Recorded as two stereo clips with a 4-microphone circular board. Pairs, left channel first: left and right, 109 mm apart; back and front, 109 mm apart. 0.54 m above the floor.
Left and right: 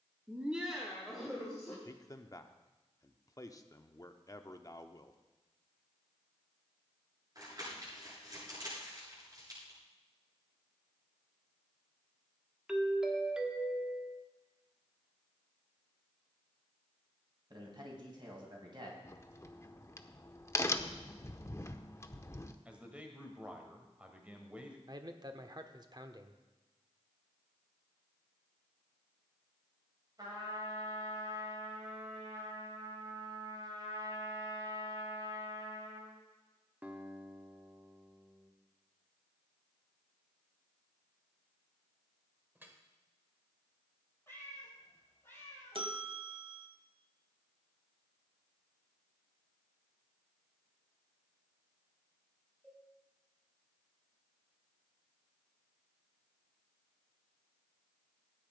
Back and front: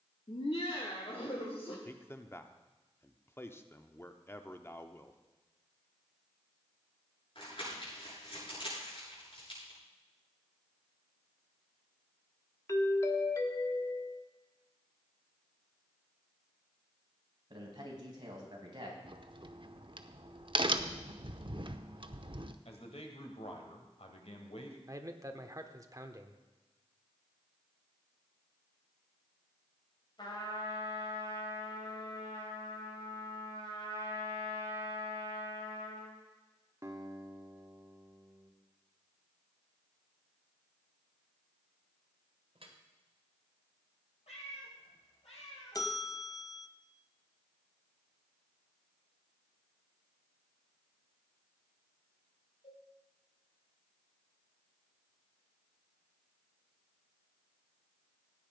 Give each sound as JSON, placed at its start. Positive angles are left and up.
{"t": 0.3, "sound": "laughter", "azimuth_deg": -155, "distance_m": 1.0}
{"t": 1.9, "sound": "a man speaking", "azimuth_deg": 125, "distance_m": 0.8}
{"t": 7.3, "sound": "crumpling", "azimuth_deg": -145, "distance_m": 7.5}
{"t": 12.7, "sound": "a doorbell", "azimuth_deg": -165, "distance_m": 1.4}
{"t": 17.5, "sound": "a man speaking", "azimuth_deg": -45, "distance_m": 3.5}
{"t": 19.1, "sound": "a crack", "azimuth_deg": 30, "distance_m": 0.7}
{"t": 22.6, "sound": "a man speaking", "azimuth_deg": -170, "distance_m": 2.0}
{"t": 24.9, "sound": "a man speaking", "azimuth_deg": -50, "distance_m": 1.0}
{"t": 30.2, "sound": "a trumpet", "azimuth_deg": -140, "distance_m": 3.5}
{"t": 36.8, "sound": "a guitar", "azimuth_deg": -25, "distance_m": 1.2}
{"t": 42.5, "sound": "dripping", "azimuth_deg": -20, "distance_m": 1.6}
{"t": 44.3, "sound": "a cat meowing", "azimuth_deg": 160, "distance_m": 3.5}
{"t": 45.8, "sound": "a bell", "azimuth_deg": -125, "distance_m": 0.9}
{"t": 52.6, "sound": "a cowbell", "azimuth_deg": 170, "distance_m": 5.5}